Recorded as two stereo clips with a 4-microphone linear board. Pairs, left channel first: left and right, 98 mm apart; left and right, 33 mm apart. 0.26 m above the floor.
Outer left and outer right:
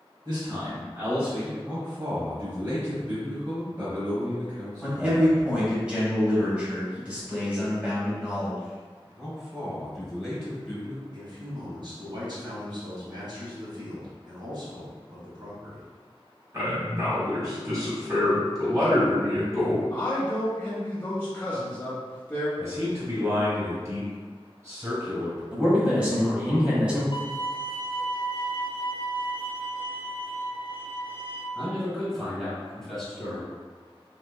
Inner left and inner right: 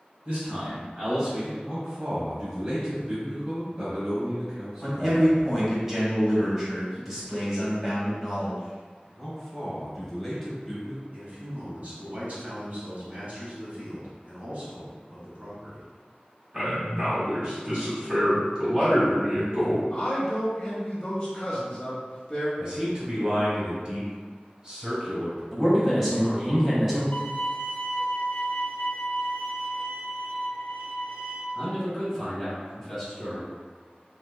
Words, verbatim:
This time, Alice we can walk far to the late biblical Babylonian On council. every point in general literature, he displays unbounded knowledge. Walk far to the late biblical. In a few moments, the whites found themselves masters of the field and also of the property. And now there's this affair, the letter vehicle. I don't envy those cousins out there. They seem to be lying in a deep circular. Workwessen und Inkenntnissen. I never could find out, confessed Stern.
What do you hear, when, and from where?
0.2 s a man speaking: 45° right (ahead or behind), 1.6 m; by 1.5 s 5° right (ahead or behind), 1.7 m
1.6 s a man speaking: 20° right (ahead or behind), 1.2 m
4.8 s a man speaking: 10° right (ahead or behind), 1.4 m
9.2 s a man speaking: centre (ahead or behind), 1.5 m
11.1 s a man speaking: 50° right (ahead or behind), 1.7 m
16.5 s a man speaking: 35° right (ahead or behind), 1.9 m
19.9 s a man speaking: 20° left (ahead or behind), 0.9 m
22.6 s a man speaking: 35° right (ahead or behind), 1.9 m
25.5 s a man speaking: 10° right (ahead or behind), 1.2 m
27.1 s a violin: 50° left (ahead or behind), 0.9 m
31.6 s a man speaking: centre (ahead or behind), 1.6 m